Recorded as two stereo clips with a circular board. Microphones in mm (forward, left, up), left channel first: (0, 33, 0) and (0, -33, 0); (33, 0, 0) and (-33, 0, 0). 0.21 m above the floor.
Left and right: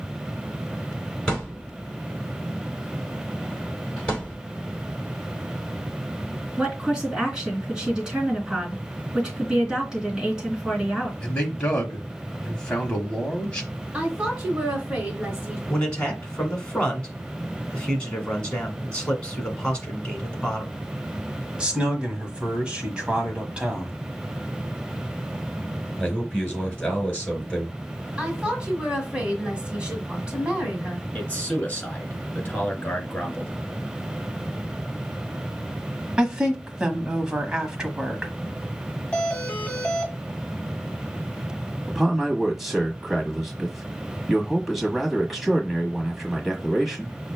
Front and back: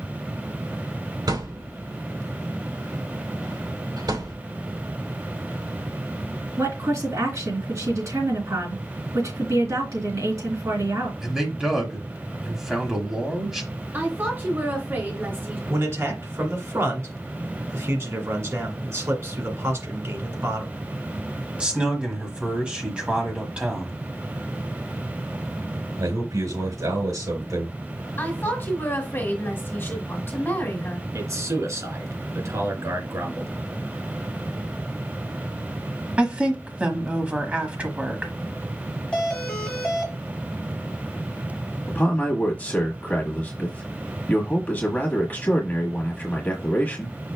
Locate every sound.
1.3 s a thud: 170° left, 3.5 m
6.6 s a woman speaking: 170° right, 3 m
11.2 s a man speaking: 115° left, 1.1 m
13.9 s a woman speaking: 160° right, 1.9 m
15.7 s a man speaking: 160° left, 1.7 m
21.6 s a man speaking: 135° right, 1.4 m
26.0 s a man speaking: 170° left, 4 m
28.2 s a woman speaking: 25° right, 1.8 m
31.1 s a man speaking: 155° left, 2 m
36.2 s a woman speaking: 150° right, 1.0 m
39.1 s a doorbell: 60° left, 1.9 m
41.9 s a man speaking: 10° right, 1.3 m